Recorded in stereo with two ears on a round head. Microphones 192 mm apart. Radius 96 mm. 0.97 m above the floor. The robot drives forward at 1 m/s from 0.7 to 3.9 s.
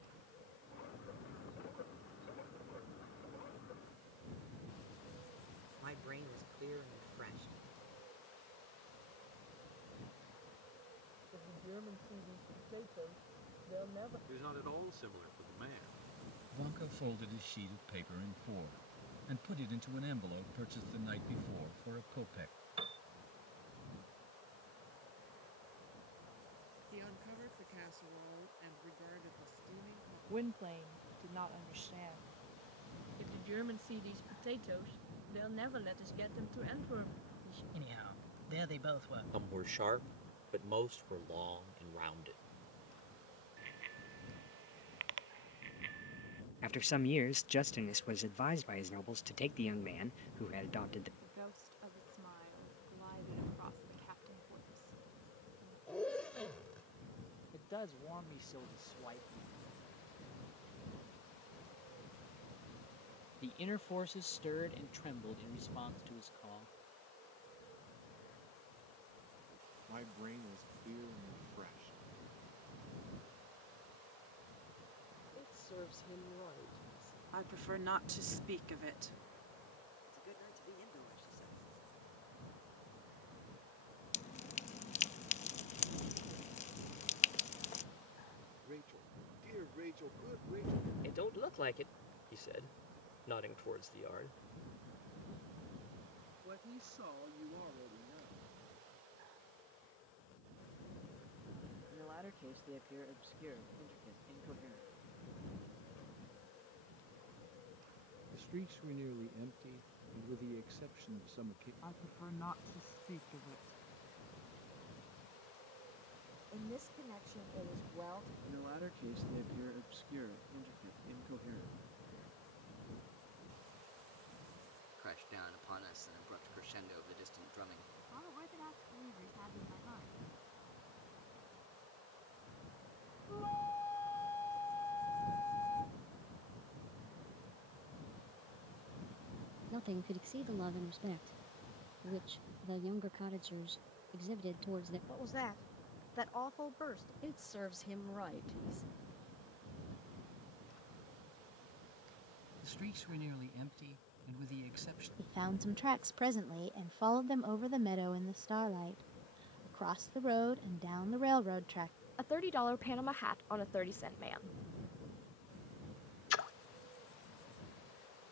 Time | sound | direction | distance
5.8 | a man speaking | 60° right (ahead or behind) | ?
11.3 | a woman speaking | 20° right (ahead or behind) | ?
14.3 | a man speaking | 70° right (ahead or behind) | ?
16.5 | a man speaking | 45° right (ahead or behind) | ?
22.8 | a piano | 25° right (ahead or behind) | ?
26.9 | a woman speaking | 60° right (ahead or behind) | ?
30.3 | a woman speaking | 30° right (ahead or behind) | ?
33.2 | a woman speaking | 65° right (ahead or behind) | ?
37.7 | a man speaking | 60° right (ahead or behind) | ?
39.3 | a man speaking | 40° right (ahead or behind) | ?
43.6 | a bicycle bell | 60° right (ahead or behind) | ?
46.6 | a man speaking | 35° left (ahead or behind) | ?
51.2 | a woman speaking | 80° right | ?
55.9 | a zipper | 5° left (ahead or behind) | ?
57.5 | a man speaking | 20° left (ahead or behind) | ?
63.4 | a man speaking | 30° left (ahead or behind) | ?
69.9 | a man speaking | 35° right (ahead or behind) | ?
75.3 | a woman speaking | 25° left (ahead or behind) | ?
77.3 | a woman speaking | 65° right (ahead or behind) | ?
80.1 | a man speaking | 75° left (ahead or behind) | ?
84.1 | dripping | 30° left (ahead or behind) | ?
88.7 | a man speaking | 45° right (ahead or behind) | ?
91.0 | a man speaking | 40° left (ahead or behind) | ?
96.4 | a woman speaking | 50° right (ahead or behind) | ?
101.9 | a man speaking | 10° right (ahead or behind) | ?
108.3 | a man speaking | 50° right (ahead or behind) | ?
111.8 | a woman speaking | 10° left (ahead or behind) | ?
116.5 | a woman speaking | 15° right (ahead or behind) | ?
118.5 | a man speaking | 60° right (ahead or behind) | ?
125.0 | a man speaking | 75° right (ahead or behind) | ?
128.1 | a woman speaking | 10° right (ahead or behind) | ?
133.3 | a flute | 10° left (ahead or behind) | ?
139.7 | a woman speaking | 25° right (ahead or behind) | ?
145.1 | a woman speaking | 20° left (ahead or behind) | ?
147.2 | a woman speaking | centre (ahead or behind) | ?
152.6 | a man speaking | 80° right | ?
155.2 | a woman speaking | 20° right (ahead or behind) | ?
162.2 | a woman speaking | 10° left (ahead or behind) | ?
166.3 | a splash | 65° left (ahead or behind) | ?